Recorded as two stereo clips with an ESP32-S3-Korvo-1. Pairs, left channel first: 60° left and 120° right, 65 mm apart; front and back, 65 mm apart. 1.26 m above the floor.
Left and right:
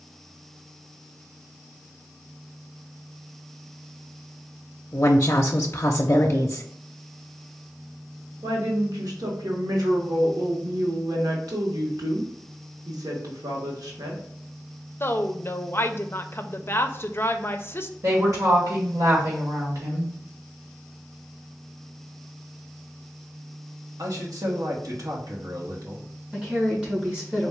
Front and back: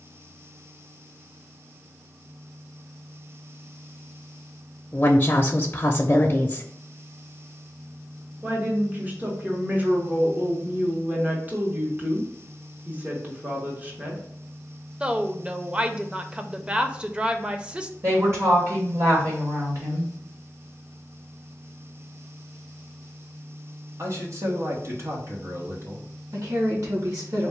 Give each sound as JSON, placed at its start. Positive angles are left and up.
{"t": 4.9, "sound": "a woman speaking", "azimuth_deg": 40, "distance_m": 0.6}
{"t": 8.4, "sound": "a woman speaking", "azimuth_deg": -120, "distance_m": 1.3}
{"t": 15.0, "sound": "a woman speaking", "azimuth_deg": 110, "distance_m": 0.5}
{"t": 18.0, "sound": "a woman speaking", "azimuth_deg": -150, "distance_m": 1.8}
{"t": 24.0, "sound": "a man speaking", "azimuth_deg": -140, "distance_m": 1.3}
{"t": 26.3, "sound": "a woman speaking", "azimuth_deg": 165, "distance_m": 1.9}